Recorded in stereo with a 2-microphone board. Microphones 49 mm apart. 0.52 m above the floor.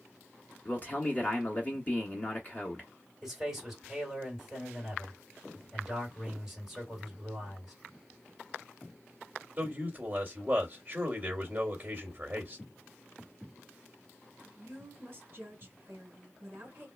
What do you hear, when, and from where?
0.7 s a man speaking: 30° left (ahead or behind), 1.2 m
3.2 s a man speaking: 10° right (ahead or behind), 2.5 m
9.6 s a man speaking: 25° right (ahead or behind), 2 m
14.4 s a woman speaking: 45° right (ahead or behind), 2 m